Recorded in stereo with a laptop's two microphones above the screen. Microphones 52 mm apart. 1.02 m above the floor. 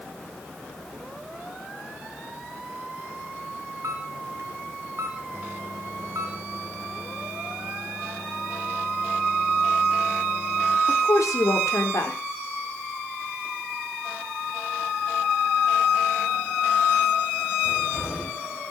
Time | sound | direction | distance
3.8 | a camera shutter | 65° right (ahead or behind) | 2.5 m
5.3 | a microwave | 55° right (ahead or behind) | 2 m
10.9 | a woman speaking | 75° left (ahead or behind) | 3.5 m
17.6 | a cupboard door | 15° right (ahead or behind) | 8 m